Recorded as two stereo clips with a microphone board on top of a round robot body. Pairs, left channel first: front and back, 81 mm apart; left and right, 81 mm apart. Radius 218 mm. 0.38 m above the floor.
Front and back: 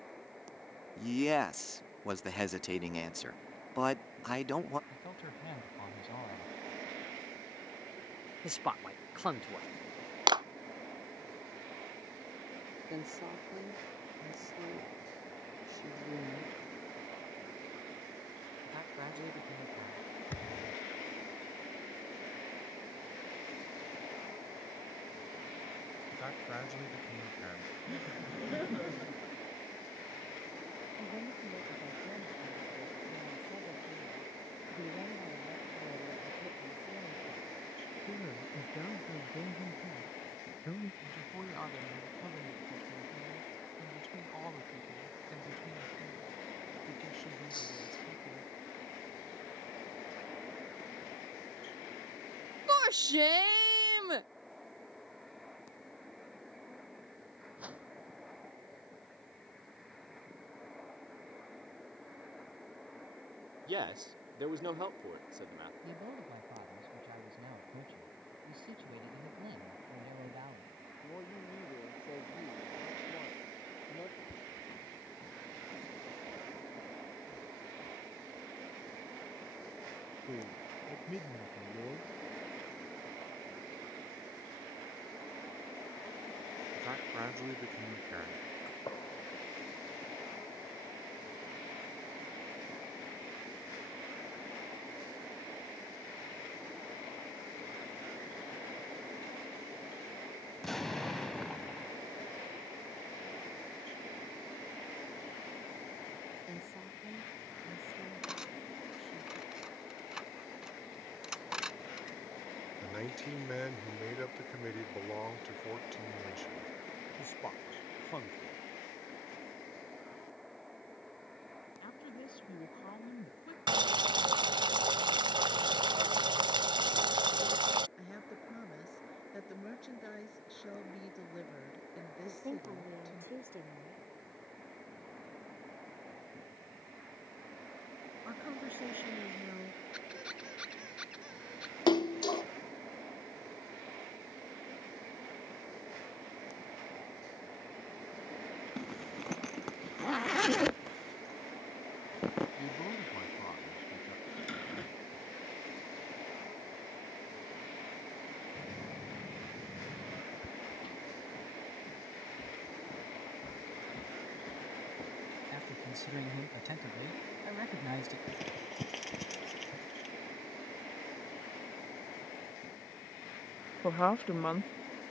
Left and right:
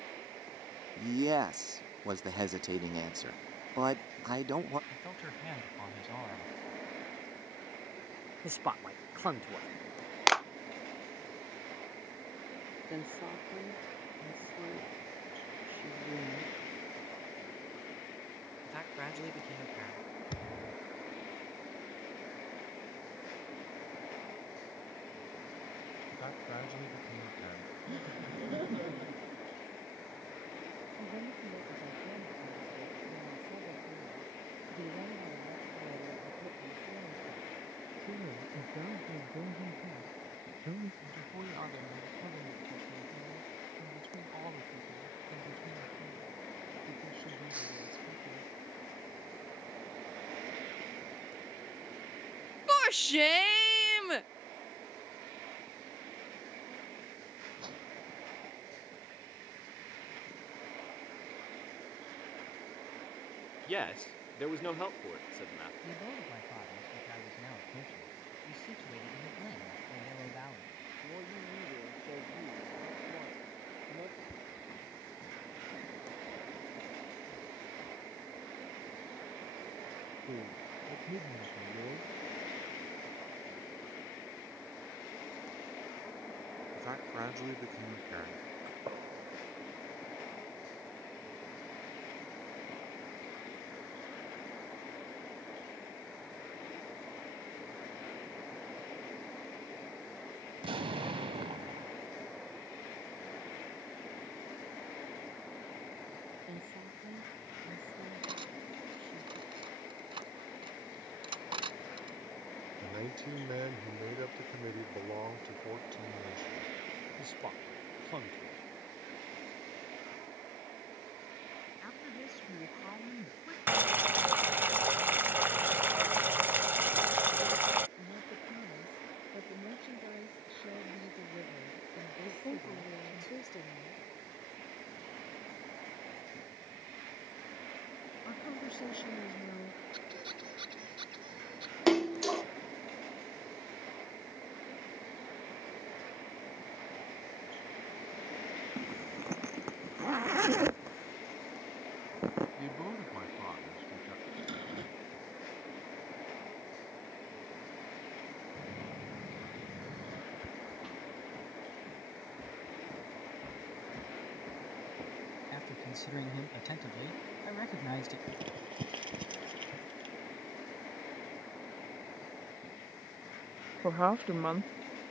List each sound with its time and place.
1.0 s a man speaking: 85° right
4.9 s a man speaking: straight ahead
8.4 s a man speaking: 110° right
10.3 s a clap: straight behind
12.9 s a woman speaking: 155° right
18.6 s a man speaking: straight behind
20.3 s a thud: 65° left
26.1 s a man speaking: 85° left
27.9 s laughter: 95° right
31.0 s a woman speaking: 100° right
38.0 s a man speaking: 70° right
41.0 s a woman speaking: 85° right
47.5 s breaking glass: 15° right
52.7 s a shout: straight behind
57.6 s a whoosh: 105° right
63.7 s a man speaking: 165° left
65.8 s a man speaking: 175° left
71.0 s a man speaking: 65° right
74.2 s footsteps: 35° left; by 80.0 s 50° left
80.3 s a man speaking: 95° right
86.8 s a man speaking: 130° right
88.7 s a gunshot: 50° right
100.5 s an explosion: 85° right
106.5 s a woman speaking: 90° right
108.2 s cutlery clinking: 100° right
112.8 s a man speaking: 90° right
117.2 s a man speaking: 65° right
121.8 s a woman speaking: straight ahead
123.7 s boiling: 155° right
128.0 s a woman speaking: 85° right
132.2 s a woman speaking: 120° left
138.2 s a woman speaking: 110° left
139.9 s a squeak: 105° right
141.9 s a splash: 5° left
148.8 s a zipper: 85° right
152.6 s a man speaking: 15° right
154.3 s a drawer: 80° right
158.6 s a phone buzzing: 85° right
160.3 s footsteps: 5° right; by 165.1 s 40° right
165.5 s a man speaking: 135° left
168.3 s crumpling: 90° right
173.8 s a woman speaking: 45° right